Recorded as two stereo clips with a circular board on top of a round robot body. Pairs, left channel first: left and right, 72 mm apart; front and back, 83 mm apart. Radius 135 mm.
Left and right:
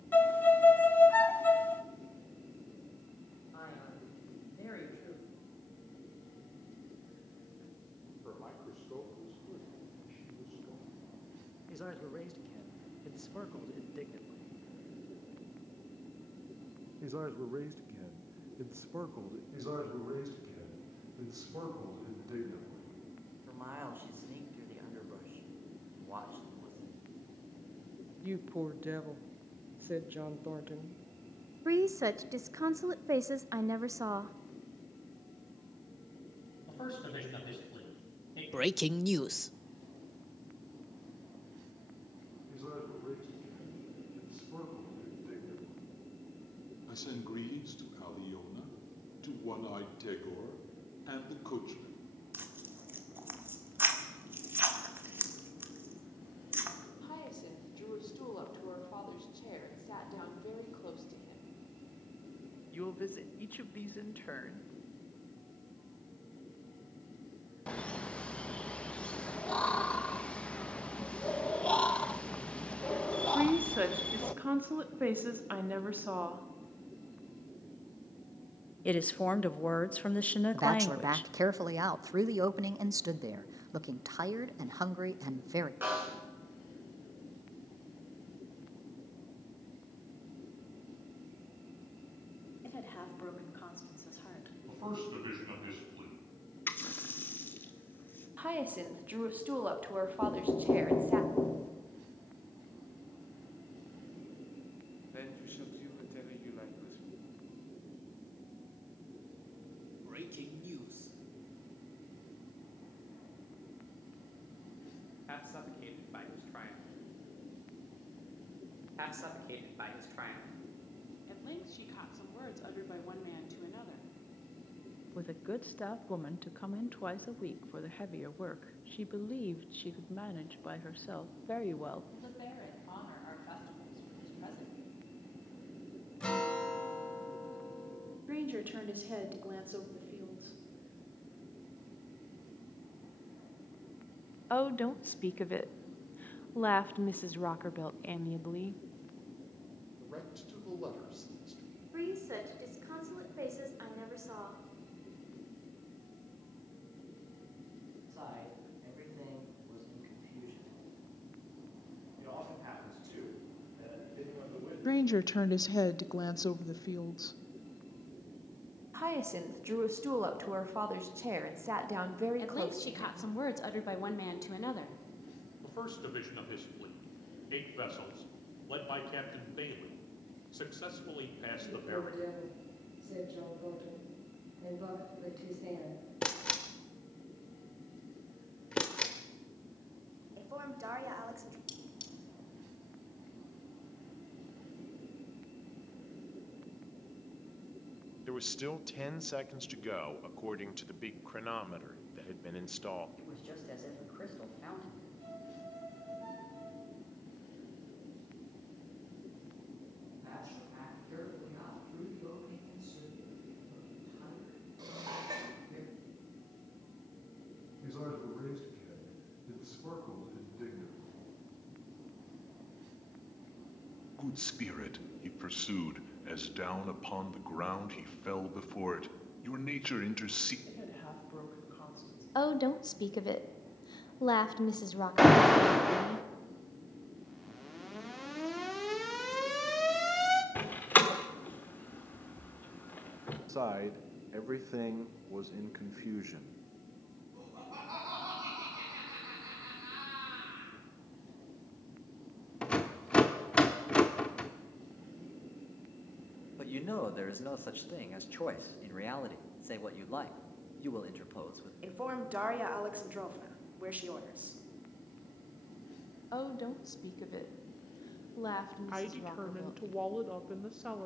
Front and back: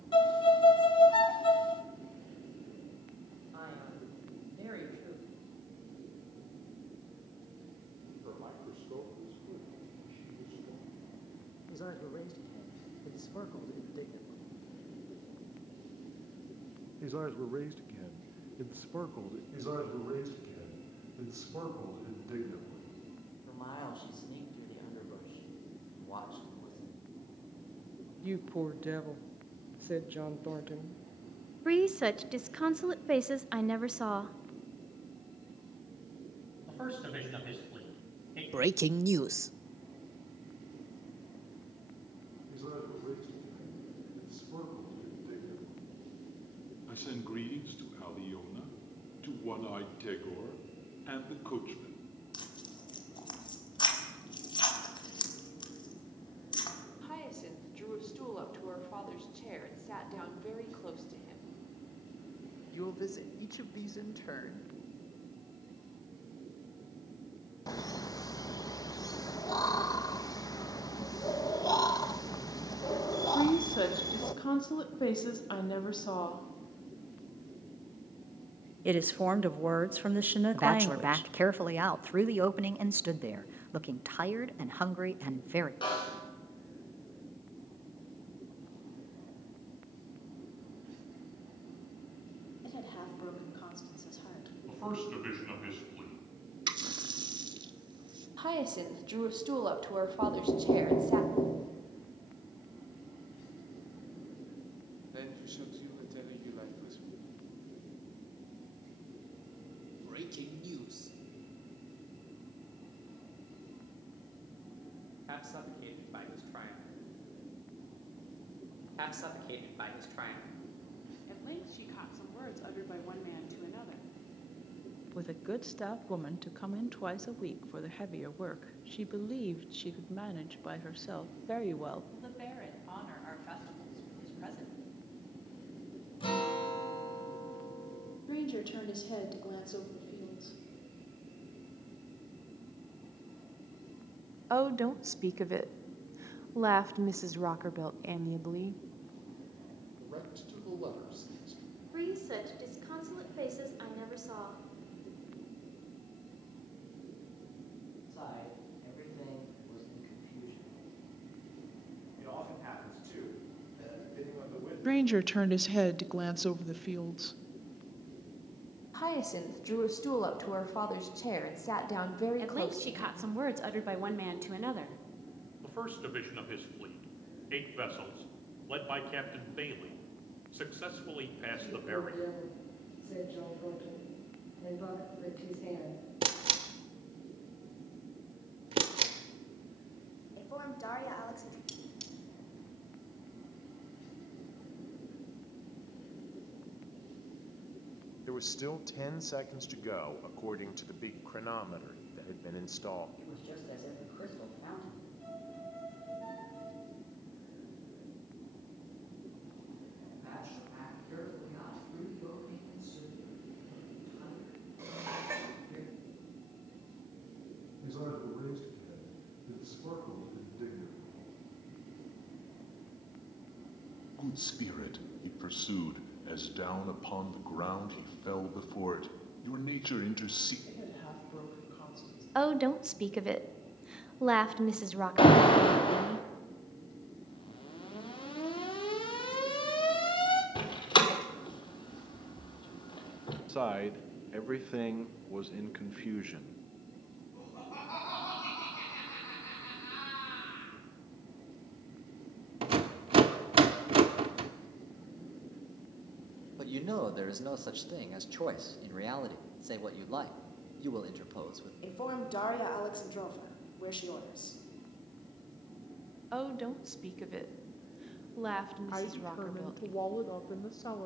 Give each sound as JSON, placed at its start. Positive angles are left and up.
{"t": 0.1, "sound": "a violin", "azimuth_deg": 25, "distance_m": 0.7}
{"t": 3.5, "sound": "a man speaking", "azimuth_deg": 140, "distance_m": 4.0}
{"t": 8.2, "sound": "a man speaking", "azimuth_deg": 180, "distance_m": 2.5}
{"t": 11.7, "sound": "a man speaking", "azimuth_deg": 5, "distance_m": 1.4}
{"t": 17.0, "sound": "a man speaking", "azimuth_deg": -120, "distance_m": 0.7}
{"t": 19.5, "sound": "a man speaking", "azimuth_deg": -125, "distance_m": 5.0}
{"t": 23.5, "sound": "a man speaking", "azimuth_deg": -30, "distance_m": 3.0}
{"t": 28.2, "sound": "a woman speaking", "azimuth_deg": -130, "distance_m": 1.1}
{"t": 31.6, "sound": "a woman speaking", "azimuth_deg": -105, "distance_m": 0.6}
{"t": 36.7, "sound": "a man speaking", "azimuth_deg": 105, "distance_m": 5.5}
{"t": 38.5, "sound": "a man speaking", "azimuth_deg": -175, "distance_m": 0.5}
{"t": 42.5, "sound": "a man speaking", "azimuth_deg": -160, "distance_m": 9.0}
{"t": 46.9, "sound": "a man speaking", "azimuth_deg": 65, "distance_m": 3.0}
{"t": 52.3, "sound": "tearing paper", "azimuth_deg": -30, "distance_m": 1.7}
{"t": 57.0, "sound": "a woman speaking", "azimuth_deg": 80, "distance_m": 3.5}
{"t": 62.7, "sound": "a man speaking", "azimuth_deg": 30, "distance_m": 1.3}
{"t": 67.7, "sound": "laughter", "azimuth_deg": 20, "distance_m": 1.2}
{"t": 73.3, "sound": "a woman speaking", "azimuth_deg": -25, "distance_m": 1.9}
{"t": 78.8, "sound": "a woman speaking", "azimuth_deg": 140, "distance_m": 1.0}
{"t": 80.5, "sound": "a woman speaking", "azimuth_deg": -115, "distance_m": 0.7}
{"t": 85.8, "sound": "a snare drum", "azimuth_deg": -30, "distance_m": 6.0}
{"t": 92.6, "sound": "a woman speaking", "azimuth_deg": 30, "distance_m": 2.5}
{"t": 94.7, "sound": "a man speaking", "azimuth_deg": -100, "distance_m": 5.5}
{"t": 96.7, "sound": "a running tap", "azimuth_deg": 155, "distance_m": 1.1}
{"t": 98.4, "sound": "a woman speaking", "azimuth_deg": -155, "distance_m": 2.0}
{"t": 100.2, "sound": "knocking", "azimuth_deg": 30, "distance_m": 1.4}
{"t": 105.1, "sound": "a man speaking", "azimuth_deg": 150, "distance_m": 2.5}
{"t": 110.0, "sound": "a man speaking", "azimuth_deg": -150, "distance_m": 2.5}
{"t": 115.3, "sound": "a man speaking", "azimuth_deg": 150, "distance_m": 1.8}
{"t": 119.0, "sound": "a man speaking", "azimuth_deg": -140, "distance_m": 3.5}
{"t": 121.3, "sound": "a woman speaking", "azimuth_deg": 55, "distance_m": 2.5}
{"t": 125.2, "sound": "a woman speaking", "azimuth_deg": 70, "distance_m": 1.0}
{"t": 132.1, "sound": "a woman speaking", "azimuth_deg": 85, "distance_m": 5.5}
{"t": 136.2, "sound": "a guitar", "azimuth_deg": 15, "distance_m": 4.0}
{"t": 138.3, "sound": "a woman speaking", "azimuth_deg": -25, "distance_m": 3.0}
{"t": 144.5, "sound": "a woman speaking", "azimuth_deg": 145, "distance_m": 0.8}
{"t": 150.0, "sound": "a man speaking", "azimuth_deg": -175, "distance_m": 4.0}
{"t": 151.9, "sound": "a woman speaking", "azimuth_deg": -140, "distance_m": 3.5}
{"t": 158.1, "sound": "a man speaking", "azimuth_deg": -45, "distance_m": 7.0}
{"t": 162.2, "sound": "a man speaking", "azimuth_deg": -120, "distance_m": 8.0}
{"t": 164.8, "sound": "a woman speaking", "azimuth_deg": 90, "distance_m": 0.8}
{"t": 168.9, "sound": "a woman speaking", "azimuth_deg": -40, "distance_m": 1.6}
{"t": 172.4, "sound": "a woman speaking", "azimuth_deg": 125, "distance_m": 1.8}
{"t": 175.6, "sound": "a man speaking", "azimuth_deg": 110, "distance_m": 2.5}
{"t": 181.6, "sound": "a woman speaking", "azimuth_deg": -70, "distance_m": 9.5}
{"t": 186.2, "sound": "a camera shutter", "azimuth_deg": 170, "distance_m": 0.8}
{"t": 190.4, "sound": "a woman speaking", "azimuth_deg": -45, "distance_m": 3.0}
{"t": 191.7, "sound": "cutlery clinking", "azimuth_deg": 85, "distance_m": 1.7}
{"t": 198.3, "sound": "a man speaking", "azimuth_deg": 10, "distance_m": 1.0}
{"t": 203.2, "sound": "a man speaking", "azimuth_deg": 15, "distance_m": 5.0}
{"t": 205.2, "sound": "a violin", "azimuth_deg": -70, "distance_m": 8.5}
{"t": 210.1, "sound": "a woman speaking", "azimuth_deg": -120, "distance_m": 9.0}
{"t": 214.8, "sound": "dishes clattering", "azimuth_deg": -120, "distance_m": 3.0}
{"t": 217.8, "sound": "a man speaking", "azimuth_deg": -175, "distance_m": 8.0}
{"t": 224.2, "sound": "a man speaking", "azimuth_deg": 15, "distance_m": 1.6}
{"t": 230.7, "sound": "a woman speaking", "azimuth_deg": 30, "distance_m": 6.0}
{"t": 232.3, "sound": "a woman speaking", "azimuth_deg": 100, "distance_m": 1.2}
{"t": 235.2, "sound": "an alarm", "azimuth_deg": 0, "distance_m": 1.9}
{"t": 240.6, "sound": "a door slam", "azimuth_deg": 25, "distance_m": 1.9}
{"t": 243.5, "sound": "a man speaking", "azimuth_deg": -105, "distance_m": 1.1}
{"t": 247.3, "sound": "laughter", "azimuth_deg": -55, "distance_m": 9.5}
{"t": 252.6, "sound": "a rattle", "azimuth_deg": 165, "distance_m": 0.7}
{"t": 256.6, "sound": "a man speaking", "azimuth_deg": 150, "distance_m": 1.5}
{"t": 261.8, "sound": "a woman speaking", "azimuth_deg": -20, "distance_m": 2.5}
{"t": 266.3, "sound": "a woman speaking", "azimuth_deg": 95, "distance_m": 1.7}
{"t": 268.9, "sound": "a woman speaking", "azimuth_deg": -15, "distance_m": 1.1}